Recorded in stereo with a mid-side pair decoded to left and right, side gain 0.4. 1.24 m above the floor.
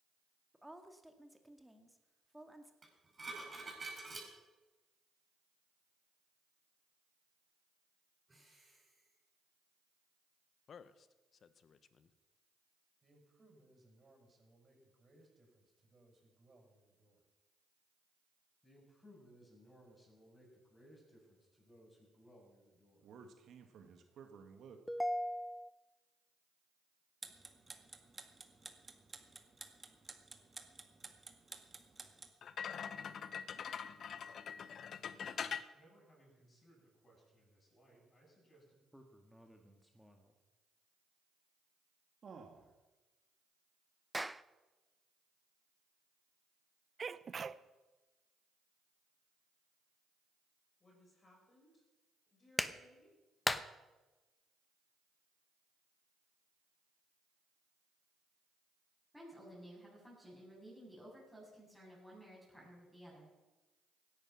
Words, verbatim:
For all the statements it contains, full and... First, said Sir Richmond, the improvement is enormous and will make the greatest difference to those who dwell near the door. The improvement is enormous and will make the greatest difference to those who dwell near the door. Words came from his quivering lip. Never having considered the question in this light, I suggested... Parker nodded and smiled. Ah. What has happened, dear lady? Friends old and new have a function in relieving the over-close concern of one marriage partner with the other.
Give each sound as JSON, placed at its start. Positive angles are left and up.
{"t": 0.5, "sound": "a woman speaking", "azimuth_deg": 0, "distance_m": 2.0}
{"t": 2.8, "sound": "dishes clattering", "azimuth_deg": -25, "distance_m": 8.0}
{"t": 8.3, "sound": "breathing", "azimuth_deg": -20, "distance_m": 9.5}
{"t": 10.7, "sound": "a man speaking", "azimuth_deg": 60, "distance_m": 1.0}
{"t": 13.0, "sound": "a man speaking", "azimuth_deg": -30, "distance_m": 7.0}
{"t": 18.6, "sound": "a man speaking", "azimuth_deg": 25, "distance_m": 8.0}
{"t": 23.0, "sound": "a man speaking", "azimuth_deg": -65, "distance_m": 2.0}
{"t": 24.9, "sound": "a ringtone", "azimuth_deg": 10, "distance_m": 0.5}
{"t": 27.2, "sound": "ticking", "azimuth_deg": -20, "distance_m": 1.9}
{"t": 32.4, "sound": "a rattle", "azimuth_deg": 65, "distance_m": 0.8}
{"t": 35.7, "sound": "a man speaking", "azimuth_deg": 40, "distance_m": 9.5}
{"t": 38.9, "sound": "a man speaking", "azimuth_deg": 5, "distance_m": 1.8}
{"t": 42.2, "sound": "a man speaking", "azimuth_deg": -45, "distance_m": 2.0}
{"t": 44.1, "sound": "a clap", "azimuth_deg": -5, "distance_m": 0.6}
{"t": 47.0, "sound": "a sneeze", "azimuth_deg": -40, "distance_m": 0.8}
{"t": 50.8, "sound": "a woman speaking", "azimuth_deg": 35, "distance_m": 6.0}
{"t": 52.6, "sound": "a clap", "azimuth_deg": 20, "distance_m": 0.9}
{"t": 59.1, "sound": "a woman speaking", "azimuth_deg": 10, "distance_m": 8.0}